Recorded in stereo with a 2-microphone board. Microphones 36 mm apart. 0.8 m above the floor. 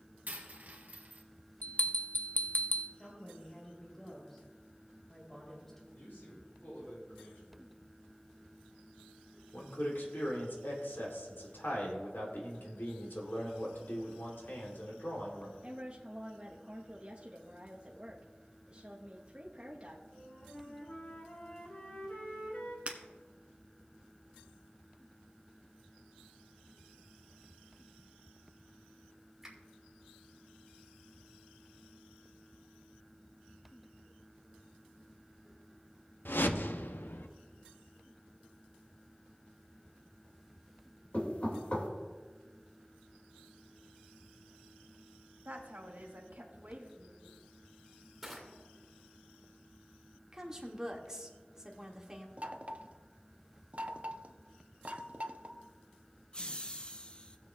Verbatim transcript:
Somewhere he had new gloves. I bought him. You seem full of information. One could experience excess in satiety without the inconvenience of learning what to do with one's hands in a drawing room. I rushed along by the cornfield yesterday where I was at work. It showed me three prairie dogs. That's how it is. I've kept waiting. Comes from books, said one of the family.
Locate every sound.
0.3 s a dropped coin: 50° right (ahead or behind), 1.8 m
1.6 s a bell: 60° left (ahead or behind), 0.7 m
3.0 s a woman speaking: 15° left (ahead or behind), 3.5 m
5.9 s a man speaking: 80° left, 4.5 m
9.5 s a man speaking: 75° left (ahead or behind), 2.5 m
15.6 s a woman speaking: 35° right (ahead or behind), 0.9 m
20.1 s a flute: 40° left (ahead or behind), 1.5 m
22.9 s breaking glass: 40° right (ahead or behind), 1.3 m
29.4 s a finger snap: 10° right (ahead or behind), 2.5 m
36.2 s a whoosh: 75° left (ahead or behind), 0.6 m
41.1 s knocking: 45° left (ahead or behind), 2 m
45.5 s a woman speaking: 65° right (ahead or behind), 1.9 m
48.2 s crushing: centre (ahead or behind), 2.5 m
50.3 s a woman speaking: 15° right (ahead or behind), 1.6 m
52.4 s knocking: 40° right (ahead or behind), 0.6 m
56.3 s laughter: 25° left (ahead or behind), 0.5 m